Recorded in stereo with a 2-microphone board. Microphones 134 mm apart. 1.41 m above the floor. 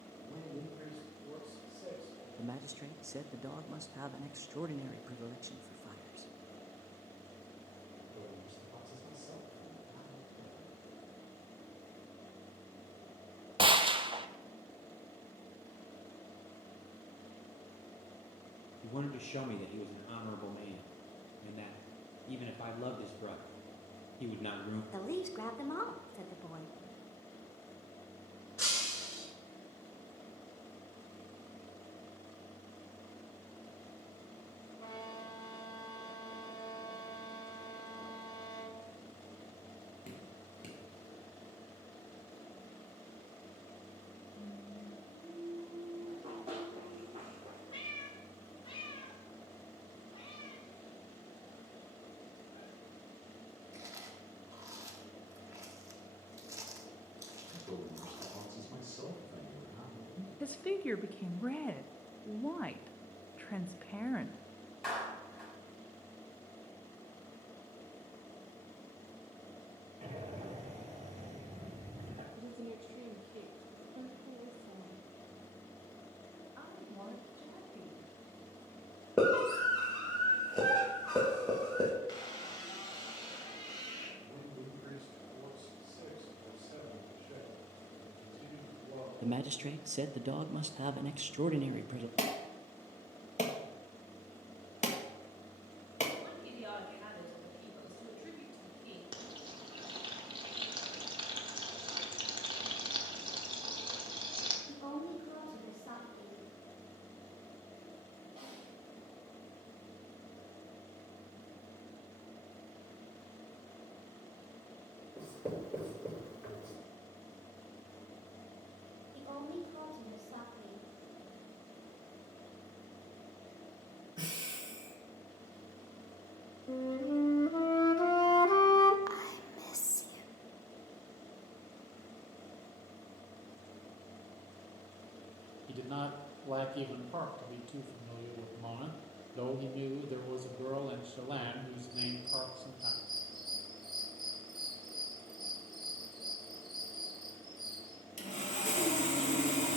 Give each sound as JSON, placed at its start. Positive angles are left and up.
{"t": 0.2, "sound": "a man speaking", "side_deg": -15, "distance_m": 1.7}
{"t": 2.4, "sound": "a man speaking", "side_deg": -20, "distance_m": 0.5}
{"t": 8.0, "sound": "a man speaking", "side_deg": -40, "distance_m": 5.0}
{"t": 13.6, "sound": "a gunshot", "side_deg": -40, "distance_m": 0.5}
{"t": 18.8, "sound": "a man speaking", "side_deg": 60, "distance_m": 0.8}
{"t": 24.9, "sound": "a woman speaking", "side_deg": 20, "distance_m": 0.9}
{"t": 28.6, "sound": "breaking glass", "side_deg": 20, "distance_m": 4.0}
{"t": 34.8, "sound": "a violin", "side_deg": 30, "distance_m": 0.9}
{"t": 40.1, "sound": "dripping", "side_deg": 70, "distance_m": 2.0}
{"t": 44.4, "sound": "singing", "side_deg": -10, "distance_m": 2.0}
{"t": 46.1, "sound": "running footsteps", "side_deg": -40, "distance_m": 4.5}
{"t": 47.7, "sound": "a cat meowing", "side_deg": 40, "distance_m": 1.2}
{"t": 53.7, "sound": "chewing", "side_deg": -25, "distance_m": 1.1}
{"t": 57.5, "sound": "a man speaking", "side_deg": -20, "distance_m": 3.5}
{"t": 60.4, "sound": "a woman speaking", "side_deg": 10, "distance_m": 0.5}
{"t": 64.8, "sound": "a clap", "side_deg": 0, "distance_m": 5.0}
{"t": 70.0, "sound": "breathing", "side_deg": -55, "distance_m": 1.5}
{"t": 72.4, "sound": "a woman speaking", "side_deg": -45, "distance_m": 0.8}
{"t": 76.6, "sound": "a woman speaking", "side_deg": -15, "distance_m": 1.8}
{"t": 79.2, "sound": "a scream", "side_deg": 5, "distance_m": 2.5}
{"t": 82.1, "sound": "a squeak", "side_deg": 30, "distance_m": 2.0}
{"t": 84.2, "sound": "a man speaking", "side_deg": -35, "distance_m": 4.5}
{"t": 89.2, "sound": "a man speaking", "side_deg": -60, "distance_m": 0.6}
{"t": 92.2, "sound": "an alarm", "side_deg": 65, "distance_m": 1.5}
{"t": 96.2, "sound": "a woman speaking", "side_deg": -10, "distance_m": 3.5}
{"t": 99.1, "sound": "frying", "side_deg": -35, "distance_m": 1.1}
{"t": 104.7, "sound": "a woman speaking", "side_deg": 55, "distance_m": 3.5}
{"t": 108.4, "sound": "a snare drum", "side_deg": -45, "distance_m": 4.0}
{"t": 115.2, "sound": "writing", "side_deg": -15, "distance_m": 5.0}
{"t": 119.1, "sound": "a woman speaking", "side_deg": -60, "distance_m": 1.7}
{"t": 124.2, "sound": "breathing", "side_deg": -35, "distance_m": 1.5}
{"t": 126.7, "sound": "a flute", "side_deg": 30, "distance_m": 0.6}
{"t": 129.1, "sound": "whispering", "side_deg": 25, "distance_m": 0.7}
{"t": 135.7, "sound": "a man speaking", "side_deg": -45, "distance_m": 1.4}
{"t": 141.9, "sound": "a bird", "side_deg": -35, "distance_m": 1.5}
{"t": 148.2, "sound": "sawing", "side_deg": 70, "distance_m": 2.0}